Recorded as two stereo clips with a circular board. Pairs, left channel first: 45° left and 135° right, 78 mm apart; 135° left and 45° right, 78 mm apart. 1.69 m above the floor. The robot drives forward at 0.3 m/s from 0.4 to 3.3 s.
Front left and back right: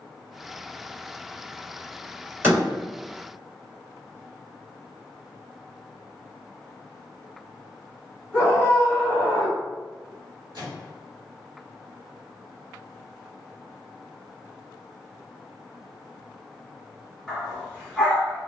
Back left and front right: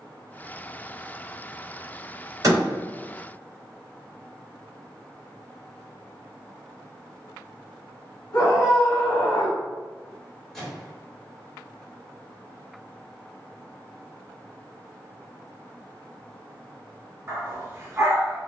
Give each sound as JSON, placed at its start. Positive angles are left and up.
{"t": 2.4, "sound": "a door slam", "azimuth_deg": -75, "distance_m": 1.9}
{"t": 8.3, "sound": "a scream", "azimuth_deg": 155, "distance_m": 1.6}
{"t": 10.5, "sound": "a microwave", "azimuth_deg": -140, "distance_m": 1.5}
{"t": 17.3, "sound": "a dog barking", "azimuth_deg": -50, "distance_m": 1.5}